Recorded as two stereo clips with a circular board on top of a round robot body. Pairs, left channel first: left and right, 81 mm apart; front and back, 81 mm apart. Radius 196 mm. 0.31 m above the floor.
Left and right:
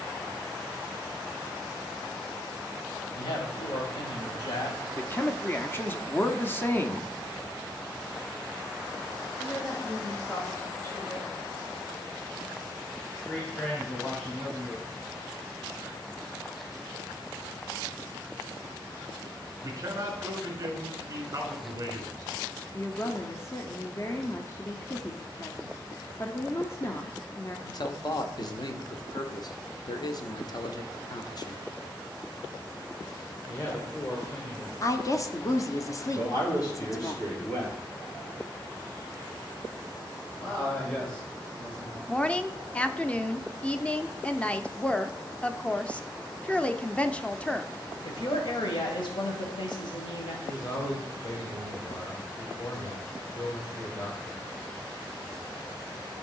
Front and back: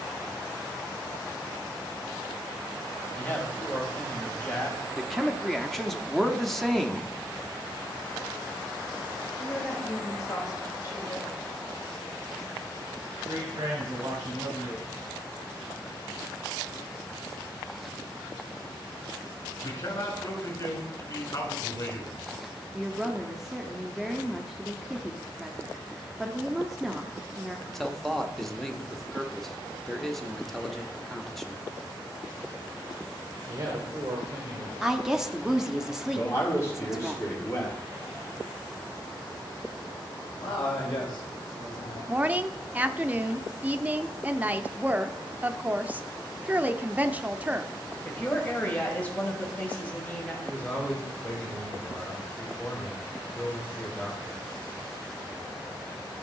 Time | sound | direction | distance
3.1 | a man speaking | 65° left | 2.5 m
5.0 | a man speaking | 85° left | 1.2 m
9.4 | a woman speaking | 40° left | 3 m
13.3 | a man speaking | 150° left | 3 m
19.6 | a man speaking | 40° right | 2.5 m
22.7 | a woman speaking | 95° left | 1.2 m
27.7 | a man speaking | 85° left | 1.3 m
33.5 | a man speaking | 135° left | 2 m
34.8 | a woman speaking | 100° left | 1.2 m
36.1 | a man speaking | 50° left | 4 m
40.4 | a man speaking | 15° left | 3 m
42.1 | a woman speaking | 140° left | 0.9 m
48.0 | a woman speaking | 70° left | 2.5 m
50.4 | a man speaking | 70° left | 2.5 m